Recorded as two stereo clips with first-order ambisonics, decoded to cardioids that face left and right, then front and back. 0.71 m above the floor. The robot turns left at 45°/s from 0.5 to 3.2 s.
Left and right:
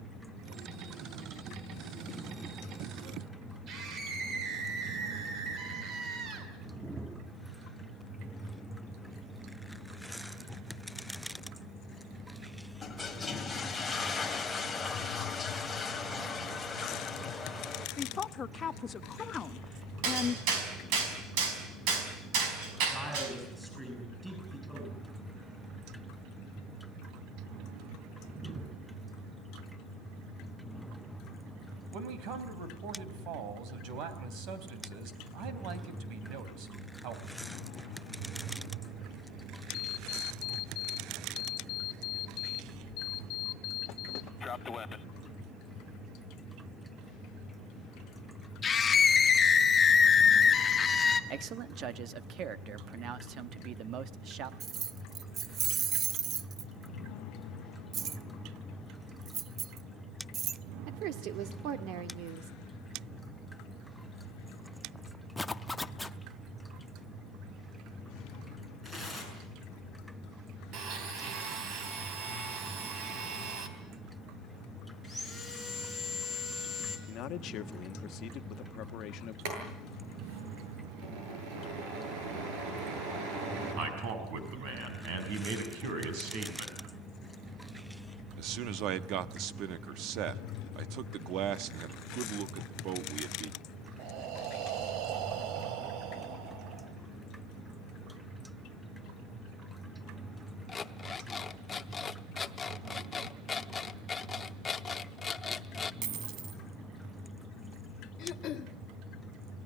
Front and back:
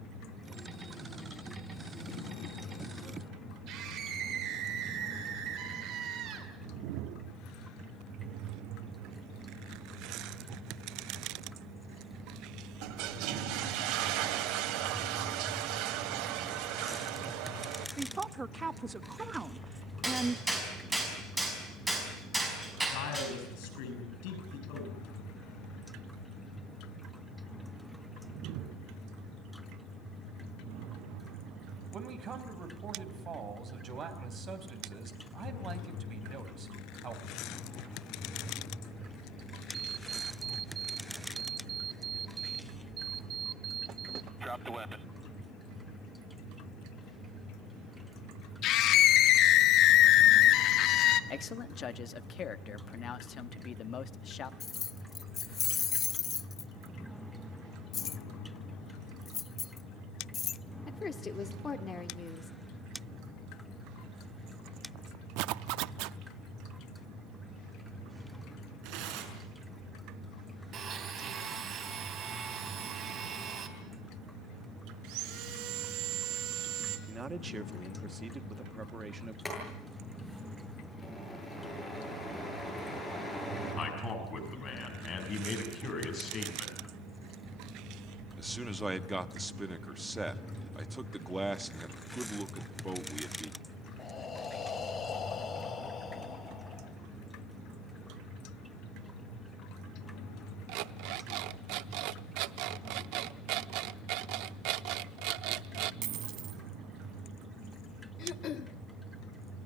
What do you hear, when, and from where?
3.7 s a scream: 140° right, 2.5 m
6.6 s a whoosh: 170° right, 0.7 m
12.8 s a toilet flushing: 170° left, 1.8 m
18.0 s a woman speaking: 120° left, 0.6 m
20.0 s hammering: 100° right, 5.5 m
22.9 s a man speaking: 10° right, 9.5 m
28.2 s a whoosh: 160° right, 1.3 m
31.9 s a man speaking: 120° right, 3.5 m
39.7 s an alarm clock: 125° left, 0.7 m
44.4 s a man speaking: 110° left, 0.6 m
48.6 s a scream: 25° left, 1.6 m
51.3 s a man speaking: 50° right, 1.0 m
54.6 s keys jangling: 50° right, 0.6 m
60.9 s a woman speaking: 70° right, 2.0 m
65.4 s a zipper: 175° left, 0.6 m
68.8 s tearing paper: 170° right, 6.5 m
70.7 s a blender: 125° right, 3.5 m
75.0 s sawing: 175° right, 4.5 m
77.1 s a man speaking: 110° left, 1.1 m
79.5 s boiling: 90° right, 9 m
83.8 s a man speaking: 70° right, 5.5 m
88.4 s a man speaking: 100° right, 1.0 m
94.0 s breathing: 65° right, 2.5 m
100.7 s an alarm clock: 165° left, 0.7 m
106.0 s a dropped coin: 135° right, 2 m
108.2 s throat clearing: 45° left, 1.6 m